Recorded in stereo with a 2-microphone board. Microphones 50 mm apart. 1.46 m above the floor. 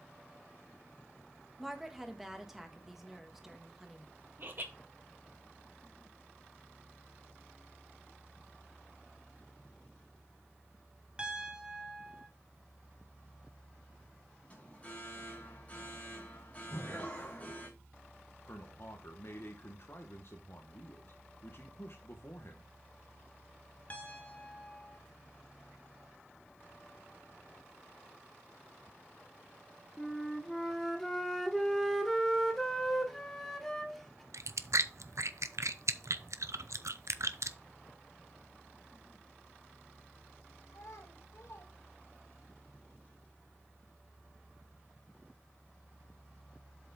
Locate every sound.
1.6 s a woman speaking: 5° right (ahead or behind), 1.6 m
4.4 s laughter: 45° right (ahead or behind), 1.6 m
11.2 s a piano: 20° right (ahead or behind), 1.5 m
14.5 s an alarm: 30° left (ahead or behind), 3.5 m
16.7 s breathing: 55° left (ahead or behind), 1.0 m
18.5 s a man speaking: 55° left (ahead or behind), 1.1 m
23.9 s a piano: 30° left (ahead or behind), 1.2 m
30.0 s a flute: 5° left (ahead or behind), 1.0 m
34.3 s chewing: 75° right (ahead or behind), 0.5 m
40.7 s a child speaking: 80° left, 3 m